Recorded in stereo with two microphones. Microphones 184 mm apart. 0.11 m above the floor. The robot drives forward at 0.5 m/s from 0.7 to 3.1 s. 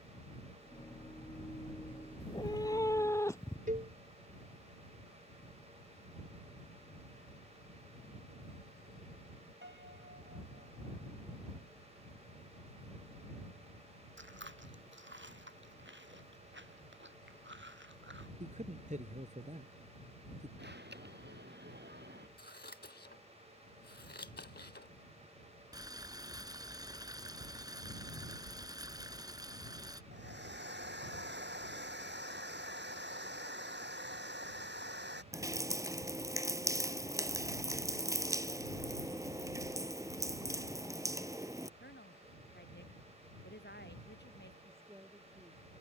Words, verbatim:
He couldn't pity her for that. He... Colonel, cried Nick. It is I, Richard Mason, spoiled of you.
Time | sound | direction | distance
2.2 | a cat meowing | 25° left (ahead or behind) | ?
3.7 | a cowbell | 45° right (ahead or behind) | ?
9.6 | a piano | 80° right | ?
14.2 | chewing | 85° right | ?
18.4 | a man speaking | 40° right (ahead or behind) | ?
20.6 | an alarm | 65° right (ahead or behind) | ?
22.4 | scissors | 65° left (ahead or behind) | ?
25.7 | boiling | 20° right (ahead or behind) | ?
30.1 | a hair dryer | 70° right (ahead or behind) | ?
35.3 | dripping | 20° right (ahead or behind) | ?
41.8 | a woman speaking | 70° left (ahead or behind) | ?
44.6 | a woman speaking | 15° right (ahead or behind) | ?